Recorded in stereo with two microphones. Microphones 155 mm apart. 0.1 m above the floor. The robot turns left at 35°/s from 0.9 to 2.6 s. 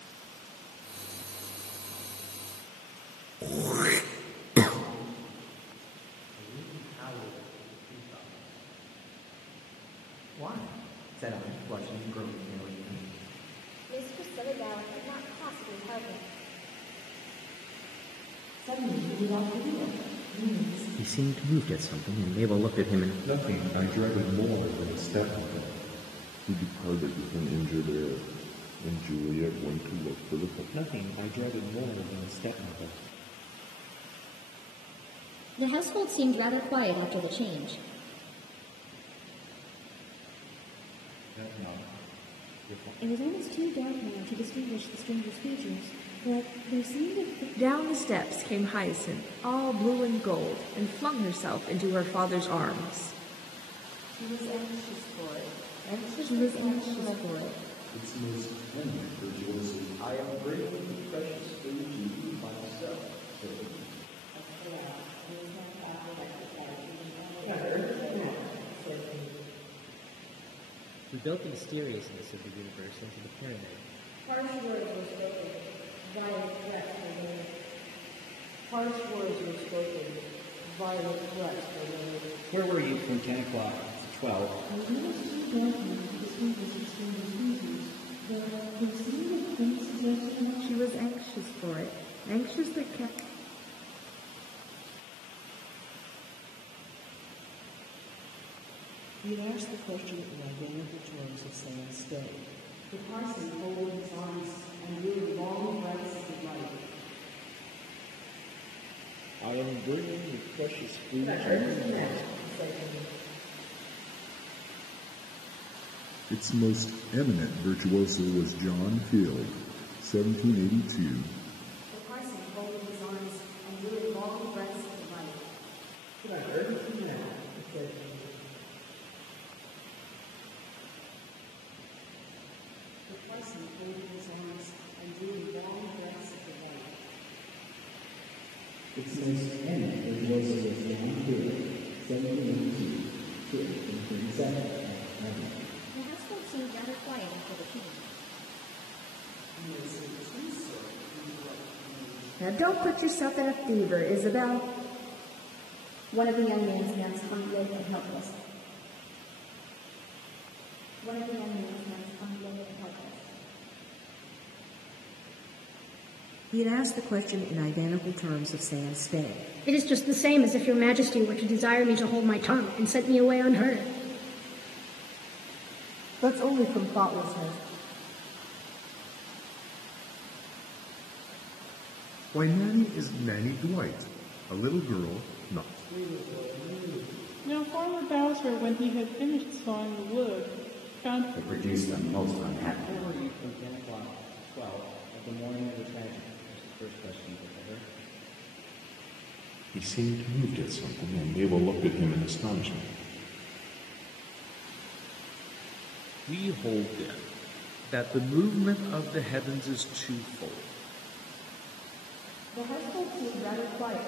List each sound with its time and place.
3.4 s throat clearing: 15° right (ahead or behind), 1.2 m
6.4 s a man speaking: 10° right (ahead or behind), 6 m
10.4 s a man speaking: 10° right (ahead or behind), 6 m
13.9 s a woman speaking: 30° left (ahead or behind), 4 m
18.6 s a woman speaking: 30° right (ahead or behind), 9 m
21.0 s a man speaking: 10° right (ahead or behind), 1.1 m
23.2 s a man speaking: 75° right (ahead or behind), 5 m
26.5 s a man speaking: 15° right (ahead or behind), 1.8 m
30.7 s a man speaking: 50° left (ahead or behind), 1.9 m
35.6 s a woman speaking: 35° right (ahead or behind), 1.4 m
41.4 s a man speaking: 75° right (ahead or behind), 5 m
43.0 s a woman speaking: 45° left (ahead or behind), 2.0 m
47.6 s a woman speaking: 5° right (ahead or behind), 1.2 m
54.1 s a woman speaking: 15° left (ahead or behind), 5 m
56.2 s a woman speaking: 30° left (ahead or behind), 1.4 m
57.9 s a man speaking: 30° left (ahead or behind), 6.5 m
60.0 s a man speaking: 10° left (ahead or behind), 6.5 m
64.3 s a woman speaking: 50° right (ahead or behind), 10 m
67.4 s a woman speaking: 45° right (ahead or behind), 8 m
71.1 s a man speaking: 25° right (ahead or behind), 1.3 m
74.3 s a woman speaking: 75° right (ahead or behind), 7 m
78.7 s a woman speaking: 30° right (ahead or behind), 4.5 m
82.5 s a man speaking: 50° right (ahead or behind), 2.5 m
84.7 s a woman speaking: 75° right (ahead or behind), 5 m
90.6 s a woman speaking: 10° left (ahead or behind), 1.1 m
93.2 s a finger snap: 25° right (ahead or behind), 1.0 m
99.2 s a woman speaking: 40° right (ahead or behind), 2.5 m
102.9 s a woman speaking: 20° right (ahead or behind), 6 m
109.4 s a man speaking: 50° right (ahead or behind), 1.7 m
111.2 s a woman speaking: 75° right (ahead or behind), 5 m
116.3 s a man speaking: 20° left (ahead or behind), 1.1 m
121.9 s a woman speaking: centre (ahead or behind), 9.5 m
126.2 s a woman speaking: 75° right (ahead or behind), 4.5 m
133.1 s a woman speaking: 75° right (ahead or behind), 5.5 m
139.0 s a man speaking: 70° right (ahead or behind), 5.5 m
145.9 s a woman speaking: 50° left (ahead or behind), 1.9 m
149.6 s a woman speaking: 40° right (ahead or behind), 6.5 m
152.4 s a woman speaking: 15° right (ahead or behind), 1.6 m
156.1 s a woman speaking: 65° left (ahead or behind), 3 m
161.0 s a woman speaking: 15° left (ahead or behind), 4 m
166.5 s a woman speaking: 15° right (ahead or behind), 1.2 m
169.7 s a woman speaking: 5° right (ahead or behind), 1.4 m
176.2 s a woman speaking: 20° right (ahead or behind), 3 m
182.3 s a man speaking: 20° left (ahead or behind), 1.2 m
185.7 s a man speaking: 75° right (ahead or behind), 6 m
187.4 s a woman speaking: 10° left (ahead or behind), 2.5 m
191.3 s a man speaking: 20° left (ahead or behind), 5.5 m
192.9 s a man speaking: 30° left (ahead or behind), 3 m
199.7 s a man speaking: 5° left (ahead or behind), 3 m
206.3 s a man speaking: 5° right (ahead or behind), 1.2 m
212.5 s a woman speaking: 15° left (ahead or behind), 4.5 m